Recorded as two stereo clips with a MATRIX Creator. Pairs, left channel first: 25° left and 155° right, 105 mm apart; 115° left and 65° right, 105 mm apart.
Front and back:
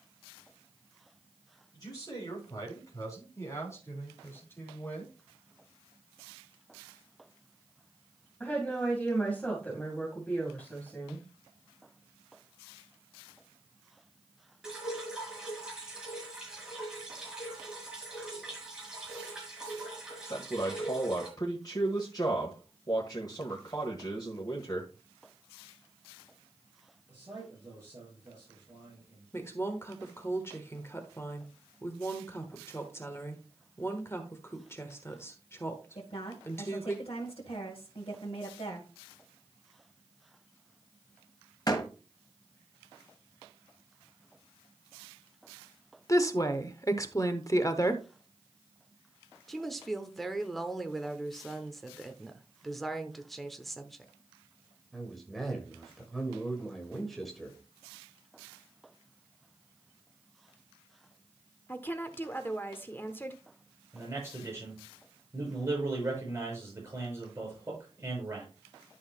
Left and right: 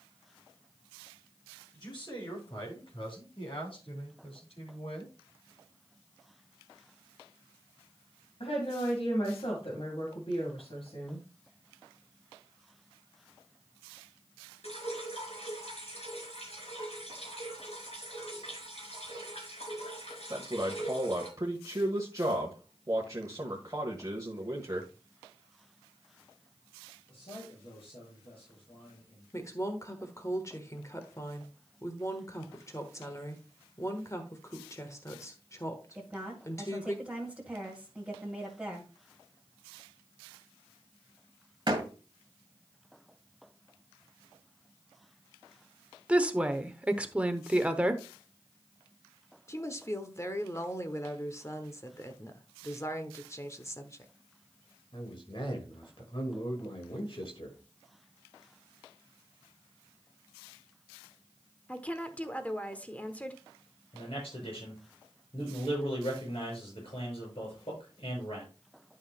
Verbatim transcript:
Did you say you're fighting, cousin? He asked in a hesitating way. I had no idea myself that my work would be over so soon. That's what I'd call a pretty cheerless job, watching summer cottages in the winter. The sight of those seven vessels lying in... Mix one cup of cold chicken cut fine with one cup of chopped celery, one cup of cooked chestnuts, chopped, if not, and I shall take the diamonds to Paris and get them made up there. This way, explained the other. She must feel very lonely without her son, said Edna, desiring to change the subject. I was mad enough to unload my Winchester. I cannot do otherwise, he answered. In the next edition, Newton literally recognizes the claims of both Hook and Wren.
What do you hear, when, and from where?
1.7 s a man speaking: 70° left, 4 m; by 5.2 s 95° left, 4 m
8.4 s a woman speaking: 100° left, 2.5 m
14.6 s dripping: 120° left, 4.5 m
20.3 s a man speaking: 20° right, 1.5 m
27.1 s a man speaking: 150° left, 5.5 m
29.3 s a woman speaking: 75° left, 1.3 m
36.0 s a woman speaking: 15° left, 2.5 m
41.7 s a door slam: 25° right, 1.5 m
46.1 s a woman speaking: straight ahead, 0.9 m
49.5 s a woman speaking: 110° left, 0.8 m
54.9 s a man speaking: 110° left, 1.9 m
61.7 s a woman speaking: 60° left, 0.9 m
63.9 s a man speaking: 140° left, 6 m